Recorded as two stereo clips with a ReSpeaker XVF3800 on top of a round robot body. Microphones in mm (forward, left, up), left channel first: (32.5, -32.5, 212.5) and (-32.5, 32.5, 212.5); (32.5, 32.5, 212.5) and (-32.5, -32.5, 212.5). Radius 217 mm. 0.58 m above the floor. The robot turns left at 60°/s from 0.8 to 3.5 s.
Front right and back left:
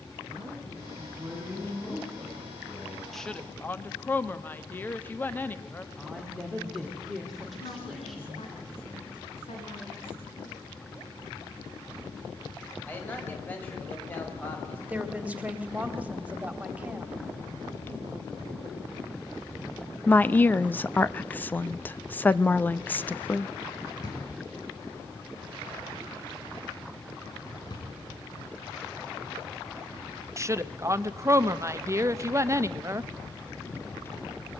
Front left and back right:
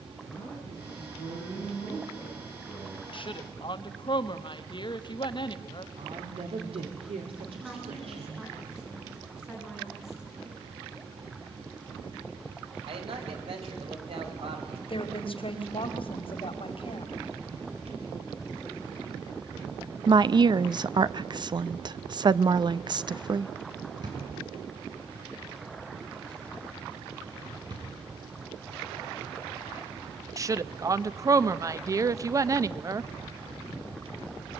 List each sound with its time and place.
0.3 s a man speaking: 95° left, 9.5 m; by 3.0 s 40° right, 9.5 m
3.1 s a woman speaking: 45° left, 1.4 m; by 5.8 s 20° left, 1.4 m
6.0 s a woman speaking: 135° right, 3 m
7.6 s a woman speaking: 50° right, 8 m
12.8 s a man speaking: 120° right, 5 m
14.9 s a woman speaking: 60° left, 2.5 m
20.1 s a woman speaking: 110° right, 0.9 m
24.0 s a drawer: 90° right, 6 m
30.4 s a woman speaking: straight behind, 1.1 m